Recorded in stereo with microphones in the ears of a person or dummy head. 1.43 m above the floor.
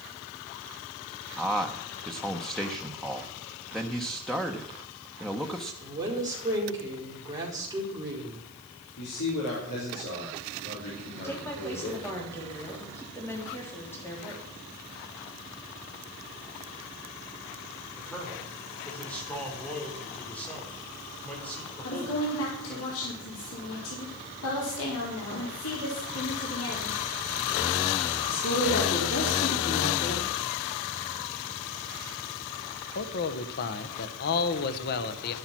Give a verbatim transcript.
Ah, his home station call. Then he started, in a look of... When the spring came, the grass stood green. You see what our peasants are. Take my place in the barn, Gabriel. Keep the men carefully to their work. The colonel, with his strong loyalty to the South, might seek the whole... I'm going back to Washington soon, Auntie, but I'll stay on now and see this thing to the end. Corporal replied that all was well at the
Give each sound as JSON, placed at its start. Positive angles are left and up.
{"t": 1.4, "sound": "a man speaking", "side_deg": 5, "distance_m": 1.0}
{"t": 5.8, "sound": "a woman speaking", "side_deg": -20, "distance_m": 4.5}
{"t": 9.0, "sound": "a man speaking", "side_deg": 80, "distance_m": 4.5}
{"t": 11.2, "sound": "a woman speaking", "side_deg": 10, "distance_m": 3.5}
{"t": 18.0, "sound": "a man speaking", "side_deg": 10, "distance_m": 4.0}
{"t": 21.8, "sound": "a woman speaking", "side_deg": 75, "distance_m": 5.0}
{"t": 28.2, "sound": "a woman speaking", "side_deg": 60, "distance_m": 4.5}
{"t": 33.0, "sound": "a man speaking", "side_deg": 50, "distance_m": 1.1}